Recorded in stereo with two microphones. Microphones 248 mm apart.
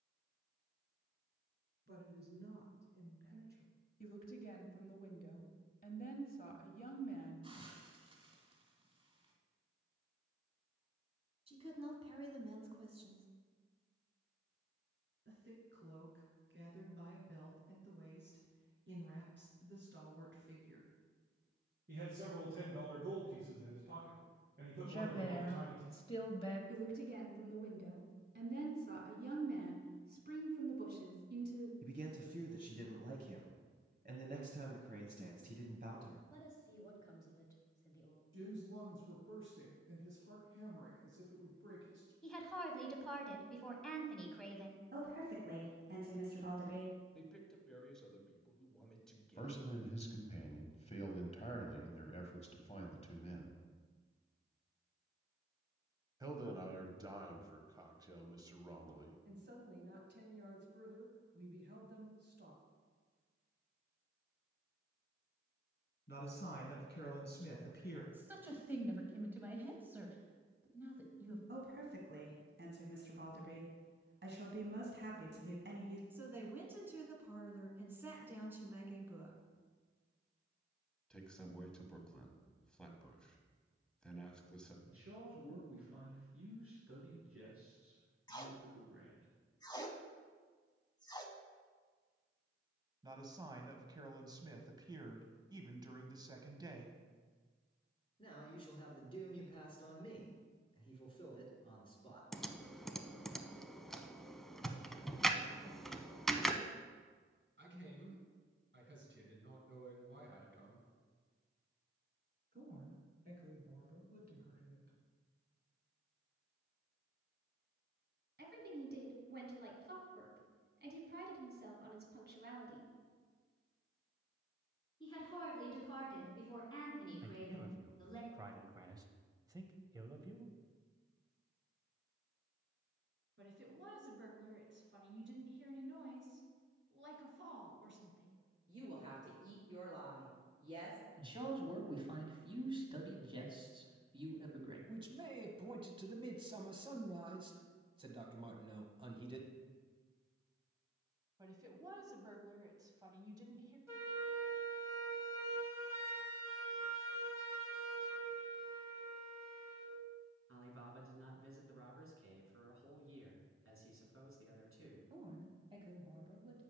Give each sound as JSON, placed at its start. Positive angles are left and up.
{"t": 1.9, "sound": "a woman speaking", "side_deg": -45, "distance_m": 2.5}
{"t": 4.0, "sound": "a woman speaking", "side_deg": 35, "distance_m": 1.3}
{"t": 7.4, "sound": "a hiss", "side_deg": -20, "distance_m": 2.0}
{"t": 11.5, "sound": "a woman speaking", "side_deg": -25, "distance_m": 1.9}
{"t": 15.2, "sound": "a woman speaking", "side_deg": -45, "distance_m": 3.0}
{"t": 21.9, "sound": "a man speaking", "side_deg": -35, "distance_m": 3.5}
{"t": 24.8, "sound": "a woman speaking", "side_deg": 20, "distance_m": 1.0}
{"t": 26.7, "sound": "a woman speaking", "side_deg": -40, "distance_m": 2.5}
{"t": 31.8, "sound": "a man speaking", "side_deg": -40, "distance_m": 1.2}
{"t": 36.3, "sound": "a woman speaking", "side_deg": 15, "distance_m": 1.4}
{"t": 38.3, "sound": "a woman speaking", "side_deg": -60, "distance_m": 2.0}
{"t": 42.2, "sound": "a woman speaking", "side_deg": 5, "distance_m": 1.5}
{"t": 44.9, "sound": "a woman speaking", "side_deg": -45, "distance_m": 2.0}
{"t": 47.1, "sound": "a man speaking", "side_deg": 0, "distance_m": 1.4}
{"t": 49.4, "sound": "a man speaking", "side_deg": 25, "distance_m": 1.3}
{"t": 56.2, "sound": "a man speaking", "side_deg": -15, "distance_m": 1.2}
{"t": 59.2, "sound": "a woman speaking", "side_deg": -45, "distance_m": 2.0}
{"t": 66.1, "sound": "a man speaking", "side_deg": 45, "distance_m": 2.5}
{"t": 68.1, "sound": "a woman speaking", "side_deg": -10, "distance_m": 1.5}
{"t": 71.5, "sound": "a woman speaking", "side_deg": -50, "distance_m": 1.6}
{"t": 76.1, "sound": "a woman speaking", "side_deg": -10, "distance_m": 2.5}
{"t": 81.1, "sound": "a man speaking", "side_deg": 5, "distance_m": 1.3}
{"t": 84.8, "sound": "a man speaking", "side_deg": -60, "distance_m": 3.0}
{"t": 88.3, "sound": "tape being pulled", "side_deg": 15, "distance_m": 0.8}
{"t": 93.0, "sound": "a man speaking", "side_deg": -15, "distance_m": 1.2}
{"t": 98.2, "sound": "a man speaking", "side_deg": 20, "distance_m": 2.5}
{"t": 102.3, "sound": "typing on a keyboard", "side_deg": 0, "distance_m": 0.6}
{"t": 107.6, "sound": "a man speaking", "side_deg": -50, "distance_m": 2.5}
{"t": 112.5, "sound": "a woman speaking", "side_deg": -35, "distance_m": 3.5}
{"t": 118.4, "sound": "a woman speaking", "side_deg": -45, "distance_m": 2.5}
{"t": 125.0, "sound": "a woman speaking", "side_deg": 15, "distance_m": 3.0}
{"t": 127.2, "sound": "a man speaking", "side_deg": -15, "distance_m": 0.9}
{"t": 133.4, "sound": "a woman speaking", "side_deg": -50, "distance_m": 3.0}
{"t": 138.7, "sound": "a woman speaking", "side_deg": -30, "distance_m": 4.0}
{"t": 141.2, "sound": "a man speaking", "side_deg": -20, "distance_m": 1.8}
{"t": 144.9, "sound": "a man speaking", "side_deg": -20, "distance_m": 1.3}
{"t": 151.4, "sound": "a woman speaking", "side_deg": -15, "distance_m": 1.5}
{"t": 153.9, "sound": "a flute", "side_deg": -10, "distance_m": 1.6}
{"t": 160.5, "sound": "a man speaking", "side_deg": -60, "distance_m": 3.0}
{"t": 165.1, "sound": "a woman speaking", "side_deg": -20, "distance_m": 1.5}